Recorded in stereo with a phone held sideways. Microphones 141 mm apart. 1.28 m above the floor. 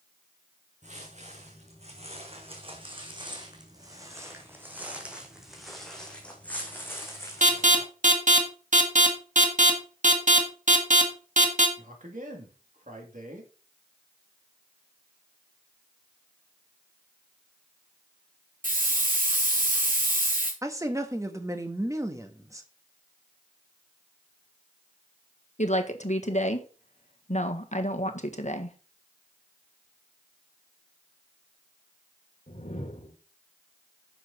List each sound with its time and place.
0.8 s footsteps: 60° right (ahead or behind), 4 m; by 7.8 s 25° left (ahead or behind), 3.5 m
7.4 s an alarm: 65° right (ahead or behind), 1.8 m
11.8 s a man speaking: 70° right (ahead or behind), 3 m
18.6 s a hiss: 80° right, 6 m
20.6 s a woman speaking: 20° right (ahead or behind), 1.4 m
25.6 s a woman speaking: 55° left (ahead or behind), 1.4 m
32.5 s a whoosh: 60° left (ahead or behind), 1.9 m